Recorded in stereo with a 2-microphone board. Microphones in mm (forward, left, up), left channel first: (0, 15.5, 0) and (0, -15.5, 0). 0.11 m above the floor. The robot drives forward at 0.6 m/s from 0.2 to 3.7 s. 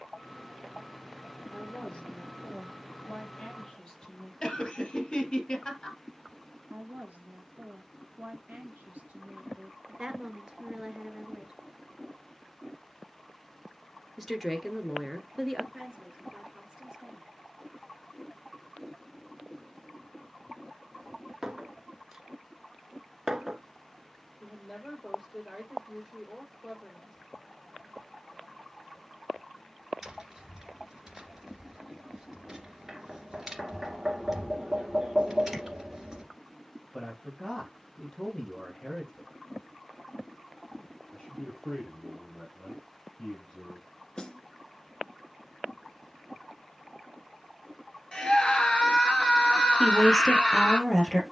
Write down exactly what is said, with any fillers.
There was before quite anxious to make yeah. I was therefore quite anxious to make the... At that moment, Marilla had a revelation. Mister Drake and the lawyer for the translated by Constance May. He had never boasted either beauty or cleverness. But I forgot. You told me you are a heretic. I should be afraid of you on that night, he observed. He wasted hour after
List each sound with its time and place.
1.5 s a woman speaking: 35° left (ahead or behind), 2.5 m; by 4.3 s 25° left (ahead or behind), 3.5 m
4.4 s laughter: 25° left (ahead or behind), 1.9 m
6.7 s a woman speaking: 45° right (ahead or behind), 1.9 m
9.9 s a woman speaking: 30° right (ahead or behind), 1.3 m
14.2 s a woman speaking: centre (ahead or behind), 1.5 m
15.7 s a woman speaking: 25° right (ahead or behind), 1.7 m
21.4 s a clink: 20° right (ahead or behind), 0.6 m
24.4 s a woman speaking: 5° left (ahead or behind), 4 m
30.0 s tapping: 20° right (ahead or behind), 2 m
35.5 s tapping: centre (ahead or behind), 2.5 m
36.9 s a man speaking: 15° left (ahead or behind), 3 m
41.1 s a man speaking: 25° left (ahead or behind), 3 m
44.2 s a snare drum: 25° left (ahead or behind), 0.7 m
48.1 s a scream: 30° left (ahead or behind), 1.6 m
49.8 s a woman speaking: 20° left (ahead or behind), 2 m